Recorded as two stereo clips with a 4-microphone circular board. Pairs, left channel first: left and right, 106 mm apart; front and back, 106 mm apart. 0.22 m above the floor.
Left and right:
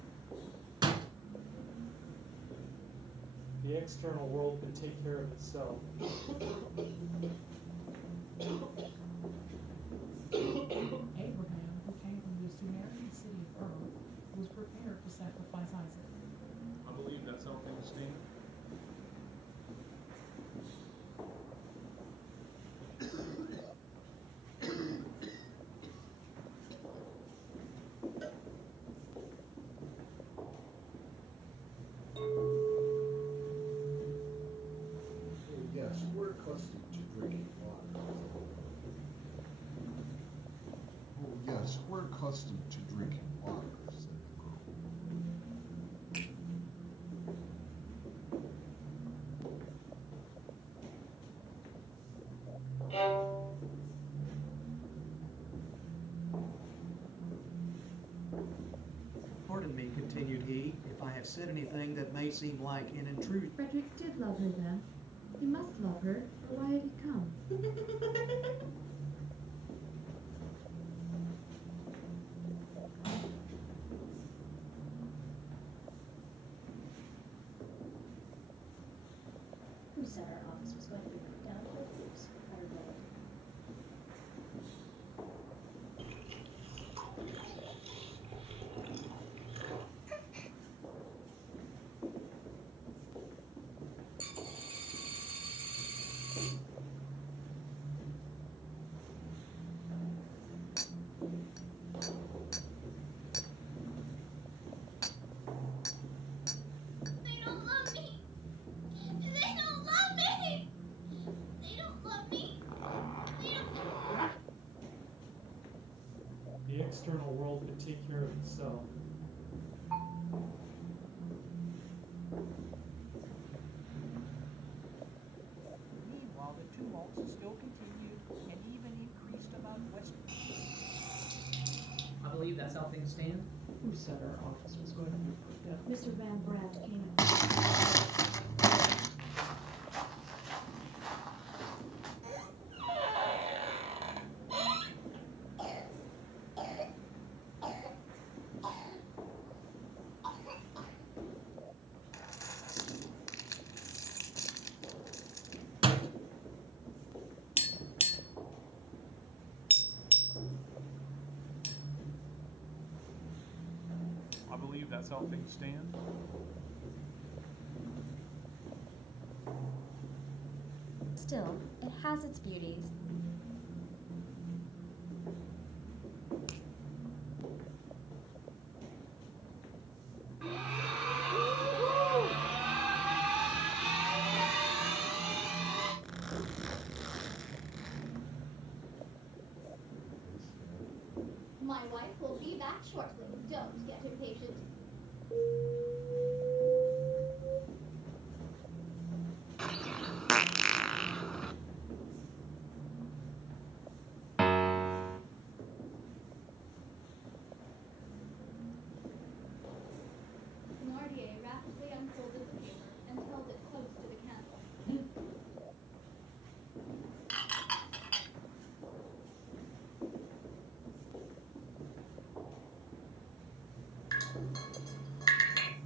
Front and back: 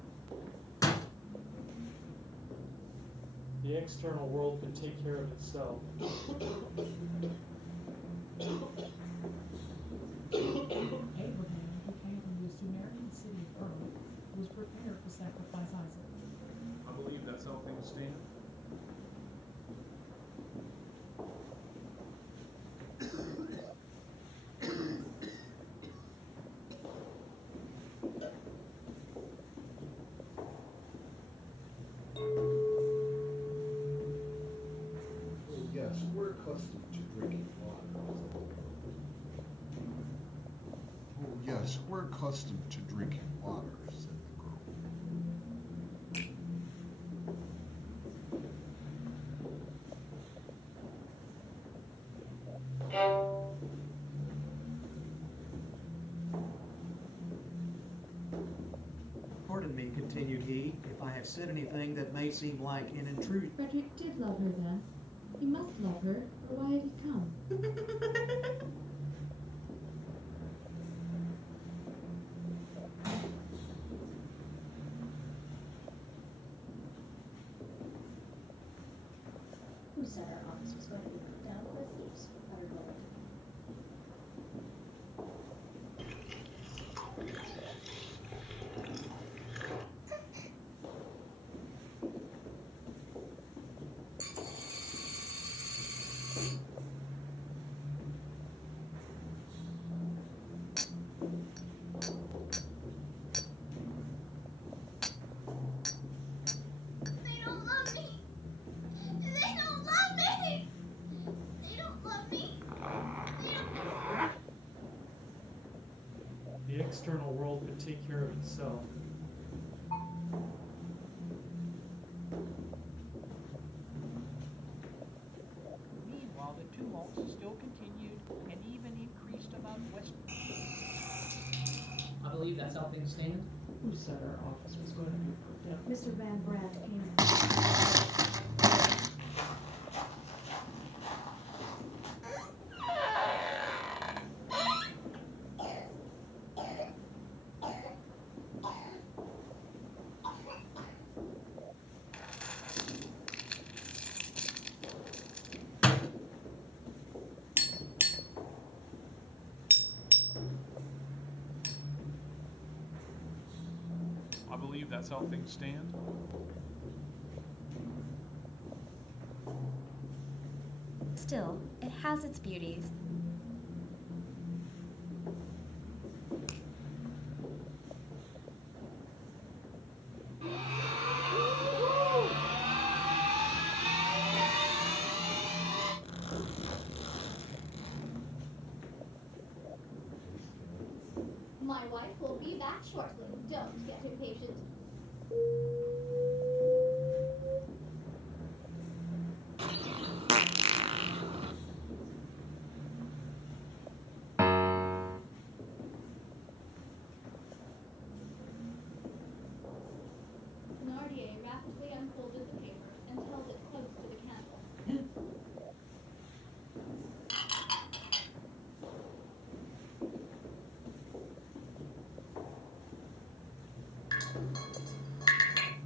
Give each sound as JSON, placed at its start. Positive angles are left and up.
{"t": 0.8, "sound": "a door slam", "azimuth_deg": -50, "distance_m": 2.0}
{"t": 3.6, "sound": "a man speaking", "azimuth_deg": -140, "distance_m": 4.5}
{"t": 6.0, "sound": "a cough", "azimuth_deg": -25, "distance_m": 6.5}
{"t": 11.2, "sound": "a woman speaking", "azimuth_deg": 5, "distance_m": 7.0}
{"t": 16.8, "sound": "a man speaking", "azimuth_deg": -130, "distance_m": 3.0}
{"t": 23.0, "sound": "a cough", "azimuth_deg": 135, "distance_m": 2.5}
{"t": 28.2, "sound": "a cowbell", "azimuth_deg": 0, "distance_m": 1.9}
{"t": 32.2, "sound": "a clink", "azimuth_deg": -40, "distance_m": 5.5}
{"t": 35.4, "sound": "a man speaking", "azimuth_deg": -75, "distance_m": 4.0}
{"t": 41.2, "sound": "a man speaking", "azimuth_deg": 95, "distance_m": 1.2}
{"t": 46.1, "sound": "a finger snap", "azimuth_deg": -10, "distance_m": 6.0}
{"t": 52.9, "sound": "a violin", "azimuth_deg": 80, "distance_m": 4.0}
{"t": 59.5, "sound": "a man speaking", "azimuth_deg": 45, "distance_m": 1.9}
{"t": 63.6, "sound": "a woman speaking", "azimuth_deg": -150, "distance_m": 3.0}
{"t": 67.5, "sound": "laughter", "azimuth_deg": 90, "distance_m": 3.5}
{"t": 73.0, "sound": "a gunshot", "azimuth_deg": 125, "distance_m": 3.0}
{"t": 80.0, "sound": "a woman speaking", "azimuth_deg": 40, "distance_m": 4.5}
{"t": 86.0, "sound": "chewing", "azimuth_deg": -90, "distance_m": 3.5}
{"t": 90.1, "sound": "a gasp", "azimuth_deg": 165, "distance_m": 1.1}
{"t": 94.2, "sound": "a dropped coin", "azimuth_deg": -125, "distance_m": 2.5}
{"t": 100.8, "sound": "a clink", "azimuth_deg": 85, "distance_m": 0.7}
{"t": 107.2, "sound": "crying", "azimuth_deg": -55, "distance_m": 1.7}
{"t": 112.6, "sound": "a zipper", "azimuth_deg": 110, "distance_m": 2.5}
{"t": 116.7, "sound": "a man speaking", "azimuth_deg": -90, "distance_m": 3.0}
{"t": 119.9, "sound": "a bell", "azimuth_deg": -10, "distance_m": 5.5}
{"t": 126.0, "sound": "a man speaking", "azimuth_deg": -115, "distance_m": 1.0}
{"t": 130.3, "sound": "a running tap", "azimuth_deg": -115, "distance_m": 1.6}
{"t": 132.2, "sound": "a man speaking", "azimuth_deg": -145, "distance_m": 4.0}
{"t": 133.8, "sound": "a woman speaking", "azimuth_deg": -30, "distance_m": 4.5}
{"t": 135.9, "sound": "a woman speaking", "azimuth_deg": -50, "distance_m": 4.5}
{"t": 137.2, "sound": "crumpling", "azimuth_deg": 140, "distance_m": 0.8}
{"t": 139.2, "sound": "footsteps", "azimuth_deg": 0, "distance_m": 3.5}
{"t": 142.2, "sound": "a squeak", "azimuth_deg": -90, "distance_m": 1.6}
{"t": 145.6, "sound": "a cough", "azimuth_deg": 0, "distance_m": 6.0}
{"t": 152.1, "sound": "keys jangling", "azimuth_deg": 70, "distance_m": 0.9}
{"t": 155.8, "sound": "a door slam", "azimuth_deg": -75, "distance_m": 2.5}
{"t": 157.6, "sound": "tapping", "azimuth_deg": 110, "distance_m": 1.0}
{"t": 164.5, "sound": "a man speaking", "azimuth_deg": -85, "distance_m": 1.0}
{"t": 171.2, "sound": "a woman speaking", "azimuth_deg": 90, "distance_m": 1.2}
{"t": 176.5, "sound": "a finger snap", "azimuth_deg": 50, "distance_m": 1.5}
{"t": 180.4, "sound": "a splash", "azimuth_deg": -170, "distance_m": 3.5}
{"t": 186.0, "sound": "a zipper", "azimuth_deg": 5, "distance_m": 1.1}
{"t": 190.0, "sound": "a man speaking", "azimuth_deg": 0, "distance_m": 5.0}
{"t": 191.6, "sound": "a woman speaking", "azimuth_deg": -40, "distance_m": 5.5}
{"t": 195.3, "sound": "an alarm", "azimuth_deg": 175, "distance_m": 1.4}
{"t": 199.6, "sound": "a bird", "azimuth_deg": 175, "distance_m": 0.7}
{"t": 204.4, "sound": "a piano", "azimuth_deg": 180, "distance_m": 1.1}
{"t": 210.8, "sound": "a woman speaking", "azimuth_deg": -25, "distance_m": 5.0}
{"t": 214.9, "sound": "breathing", "azimuth_deg": 85, "distance_m": 2.0}
{"t": 217.3, "sound": "dishes clattering", "azimuth_deg": 15, "distance_m": 1.5}
{"t": 224.1, "sound": "dripping", "azimuth_deg": 45, "distance_m": 3.0}